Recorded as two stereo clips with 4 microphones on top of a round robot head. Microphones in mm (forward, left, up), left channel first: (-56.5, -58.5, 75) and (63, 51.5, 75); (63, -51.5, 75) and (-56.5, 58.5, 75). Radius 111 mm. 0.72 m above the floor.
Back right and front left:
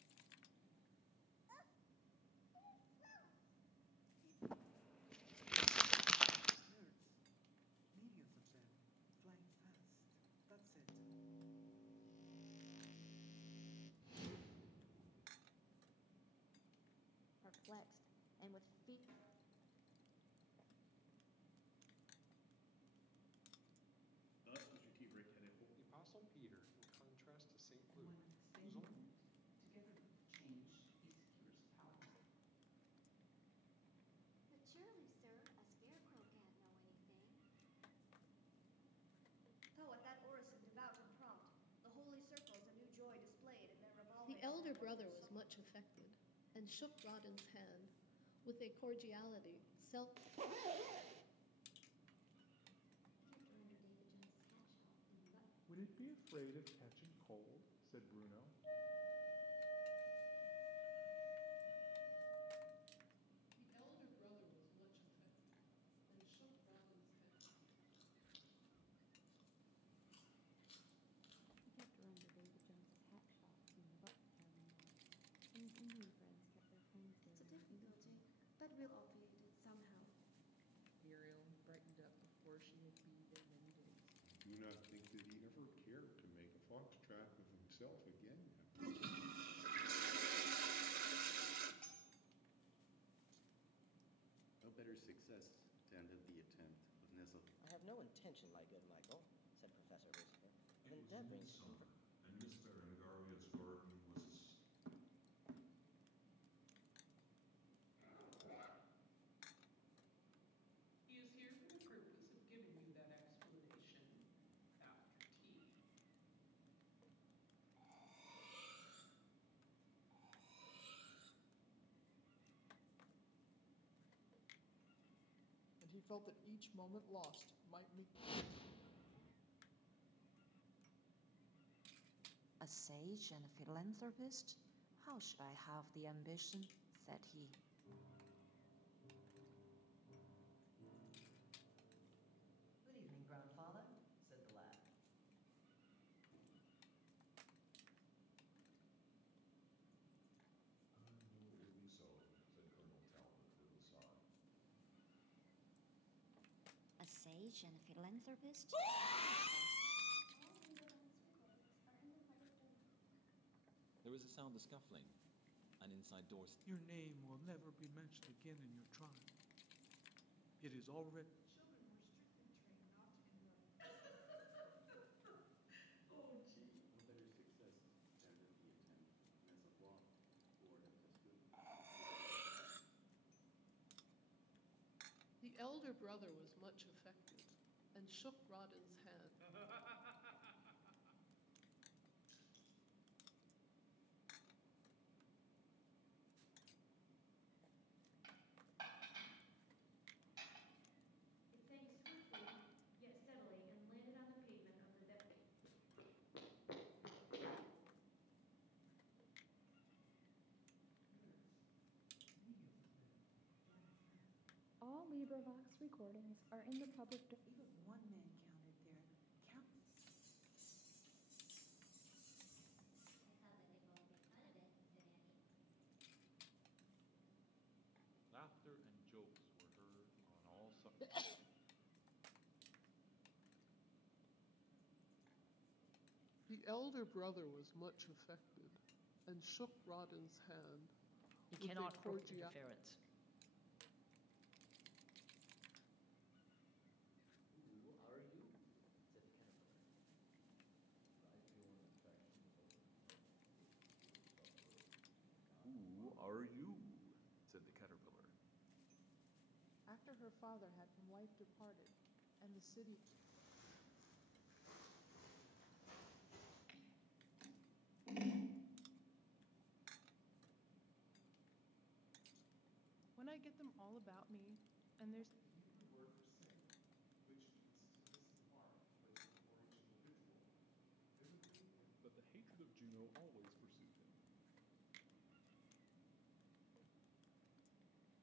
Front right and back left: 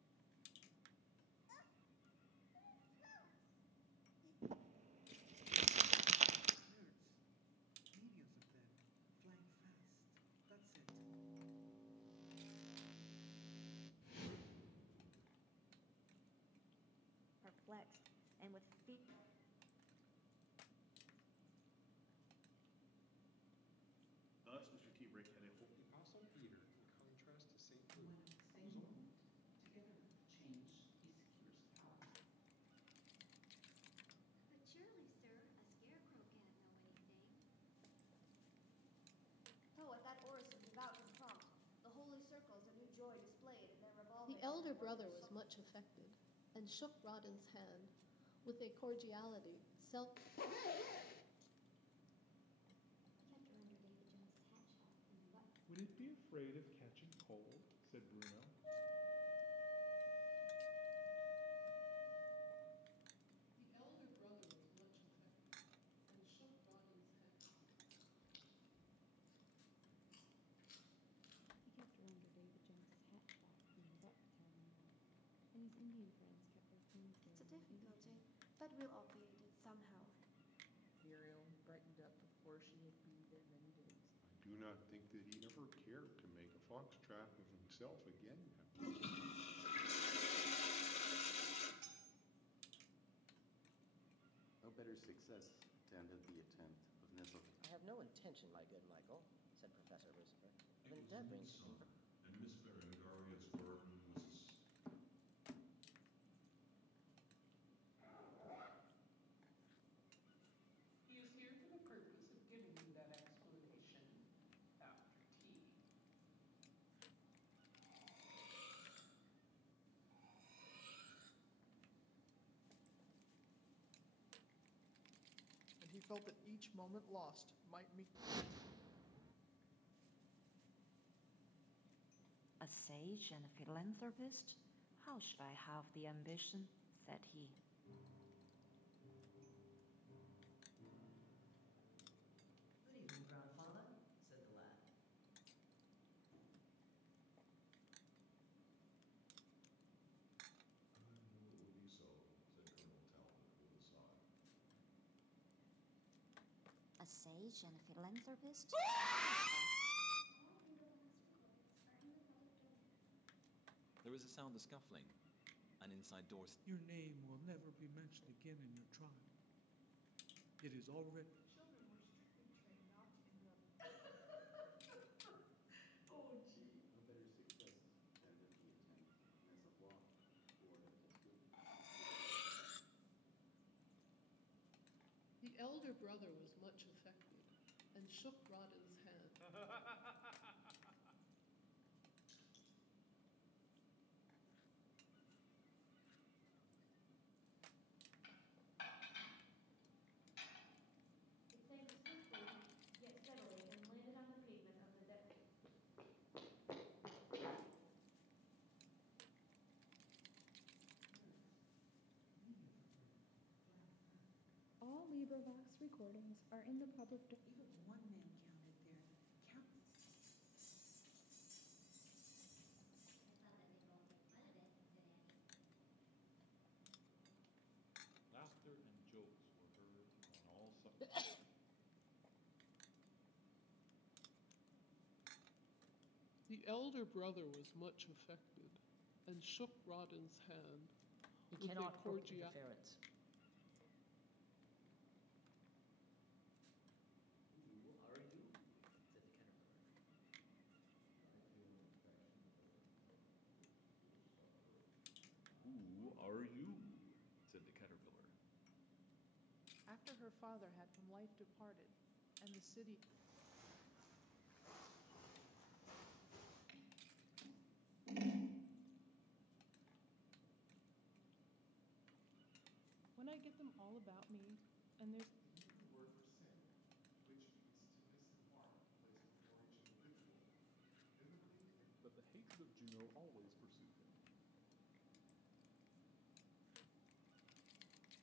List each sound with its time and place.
1.5 s a child speaking: 35° right, 0.8 m; by 4.3 s 110° right, 1.4 m
4.4 s crumpling: 140° left, 0.5 m
6.7 s a man speaking: 120° left, 1.5 m
10.9 s a microwave: 135° right, 0.8 m
14.0 s a whoosh: 70° right, 10 m
17.4 s a woman speaking: 165° right, 0.9 m
19.1 s a snare drum: 55° right, 6 m
24.4 s a man speaking: 135° right, 1.9 m
25.8 s a man speaking: 50° right, 1.6 m
27.9 s a woman speaking: 60° right, 6.5 m
32.0 s a splash: 115° right, 4 m
34.5 s a woman speaking: 25° right, 2.5 m
39.8 s a woman speaking: 20° left, 2.5 m
44.3 s a woman speaking: 105° right, 0.9 m
50.2 s a zipper: 10° right, 0.8 m
53.2 s a woman speaking: 170° right, 4 m
55.7 s a man speaking: 75° right, 1.0 m
58.6 s a flute: 90° right, 1.9 m
63.6 s a woman speaking: 90° right, 5.5 m
67.4 s chewing: 80° right, 1.8 m
71.7 s a woman speaking: 65° right, 0.8 m
77.2 s a woman speaking: 130° right, 1.4 m
81.0 s a woman speaking: 30° left, 0.8 m
84.2 s a man speaking: 130° right, 1.6 m
88.8 s a toilet flushing: 10° left, 0.8 m
91.8 s cutlery clinking: 140° left, 2.5 m
94.6 s a man speaking: 110° right, 1.3 m
97.6 s a man speaking: 175° right, 0.9 m
100.8 s a man speaking: 65° right, 8.5 m
103.5 s footsteps: 40° left, 1.2 m; by 105.6 s 35° left, 2 m
108.0 s a zipper: 115° right, 5 m
111.1 s a woman speaking: 115° right, 5 m
117.8 s cutlery clinking: 45° right, 5 m
120.1 s cutlery clinking: 100° left, 1.3 m
125.8 s a woman speaking: 125° right, 0.9 m
128.2 s a whoosh: 170° right, 1.0 m
132.6 s a woman speaking: 20° left, 0.7 m
137.8 s a piano: 75° right, 8.5 m
142.8 s a man speaking: 35° right, 4 m
146.3 s a squeak: 95° right, 4.5 m
150.9 s a man speaking: 65° right, 4 m
157.0 s a woman speaking: 75° left, 0.6 m
158.7 s a scream: 125° right, 0.9 m
160.3 s a woman speaking: 70° right, 5 m
164.0 s a man speaking: 50° left, 0.6 m
166.7 s a man speaking: 140° left, 0.8 m
171.3 s a woman speaking: 120° right, 4 m
173.8 s a giggle: 115° right, 4 m
176.9 s a man speaking: 5° right, 2.5 m
181.5 s cutlery clinking: 35° right, 0.6 m
185.4 s a woman speaking: 50° right, 1.3 m
189.4 s laughter: 40° left, 2.5 m
192.3 s crushing: 60° right, 6 m
198.2 s dishes clattering: 25° right, 3.5 m
201.5 s a woman speaking: 110° right, 4.5 m
205.3 s running footsteps: 130° right, 2 m; by 207.6 s 115° right, 4 m
211.1 s a man speaking: 95° right, 4.5 m
214.8 s a woman speaking: 35° right, 0.6 m
217.5 s a woman speaking: 35° right, 2 m
219.7 s a bell: 75° right, 7.5 m
223.2 s a woman speaking: 50° right, 7 m
228.3 s a man speaking: 40° right, 1.2 m
231.0 s a sneeze: 90° right, 0.6 m
236.5 s a woman speaking: 75° right, 0.5 m
241.5 s a woman speaking: 140° left, 1.1 m
247.5 s a man speaking: 75° right, 3 m
251.2 s a man speaking: 50° right, 4 m
255.6 s a man speaking: 25° right, 1.0 m
259.9 s a woman speaking: 135° right, 0.7 m
263.1 s footsteps: 160° right, 3.5 m; by 266.6 s 80° right, 4.5 m
266.7 s scissors: 125° left, 3 m
273.2 s a woman speaking: 135° left, 0.6 m
275.4 s a man speaking: 85° right, 5.5 m
282.0 s a man speaking: 75° left, 0.8 m